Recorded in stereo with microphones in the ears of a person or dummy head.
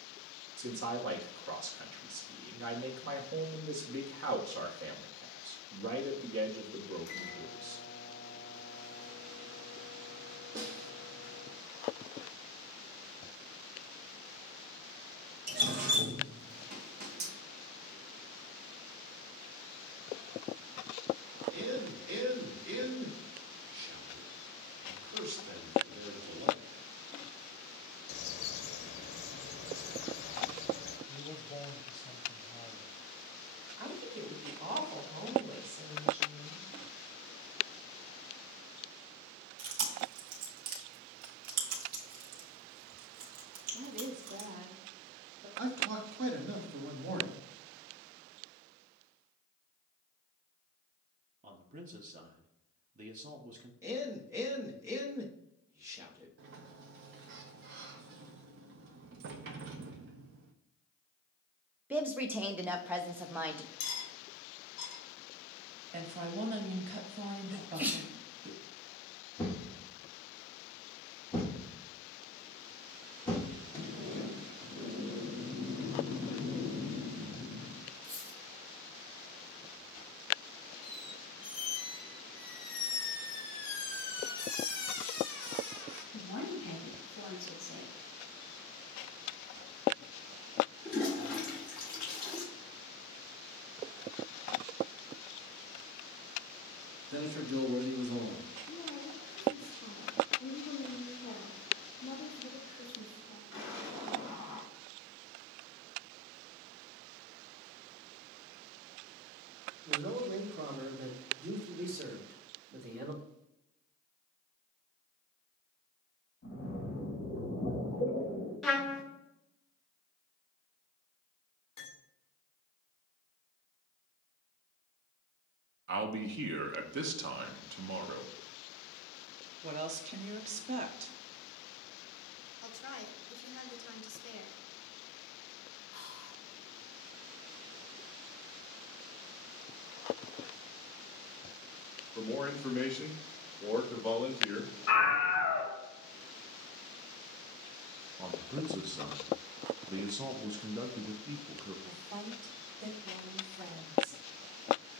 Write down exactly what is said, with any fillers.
Since I like cross-country skiing, I make my home in this big house our family has, right at the edge of the Broken Woods. In, in, in, shouted, and cursed them for their delay. He was born for something harder. I think it would be awful homeless in the machine. That is bad. But I've talked quite enough for one morning. On the prince's side, the assault was con- In, in, in, he shouted. Bibbs retained enough presence of mind to... And fry one onion cut fine in butter. One head, Florence would say. Jennifer Dilworthy was alone. No, we were in the fall. Mother's little Christmas party. There's an old Lake proverb that youth will be served with the animal. I'll be here at this time tomorrow. What else can you expect? I'll try it, if you have the time to spare. For more information, or to volunteer, on the prince's side, the assault was conducted with equal courage. A fight that won friends.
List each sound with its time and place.
0.6 s a man speaking: 70° right (ahead or behind), 1.2 m
7.1 s a microwave: 55° left (ahead or behind), 0.7 m
10.6 s a snare drum: 70° right (ahead or behind), 1.7 m
15.5 s dripping: 55° right (ahead or behind), 0.7 m
21.5 s a man speaking: 60° right (ahead or behind), 1.6 m
28.1 s a bird: 45° left (ahead or behind), 0.6 m
31.1 s a man speaking: 20° left (ahead or behind), 0.6 m
33.8 s a woman speaking: 35° right (ahead or behind), 1.7 m
39.6 s chewing: 50° right (ahead or behind), 1.8 m
43.7 s a woman speaking: 40° right (ahead or behind), 0.7 m
45.6 s a man speaking: 70° right (ahead or behind), 1.5 m
51.4 s a man speaking: 45° right (ahead or behind), 0.7 m
53.8 s a man speaking: 15° right (ahead or behind), 0.9 m
56.4 s a sliding door: 65° right (ahead or behind), 0.5 m
61.9 s a woman speaking: 10° right (ahead or behind), 0.6 m
63.8 s cutlery clinking: 55° left (ahead or behind), 2.5 m
65.9 s a woman speaking: 35° right (ahead or behind), 1.8 m
67.5 s a sneeze: 5° right (ahead or behind), 0.8 m
69.4 s a thud: 10° left (ahead or behind), 1.4 m
73.7 s a sliding door: 15° left (ahead or behind), 1.6 m
78.0 s a dropped coin: 40° right (ahead or behind), 1.2 m
80.8 s a squeak: 25° left (ahead or behind), 2.5 m
86.1 s a woman speaking: 50° left (ahead or behind), 2 m
90.8 s a toilet flushing: 5° left (ahead or behind), 1.3 m
97.1 s a man speaking: 80° right, 1.2 m
98.7 s a woman speaking: 25° left (ahead or behind), 0.9 m
103.5 s an explosion: 30° left (ahead or behind), 2.5 m
109.8 s a man speaking: 55° right (ahead or behind), 1.6 m
116.4 s a splash: 50° left (ahead or behind), 2.5 m
118.6 s a trumpet: centre (ahead or behind), 0.7 m
121.8 s cutlery clinking: 30° left (ahead or behind), 2.5 m
125.9 s a man speaking: 65° right (ahead or behind), 0.9 m
129.6 s a woman speaking: 40° right (ahead or behind), 0.7 m
132.6 s a woman speaking: 70° left (ahead or behind), 1.1 m
135.9 s whispering: 55° left (ahead or behind), 2.5 m
142.2 s a man speaking: 5° left (ahead or behind), 1.2 m
144.9 s a scream: 60° left (ahead or behind), 1.2 m
148.2 s a man speaking: 20° right (ahead or behind), 0.6 m
151.8 s a woman speaking: 45° right (ahead or behind), 1.3 m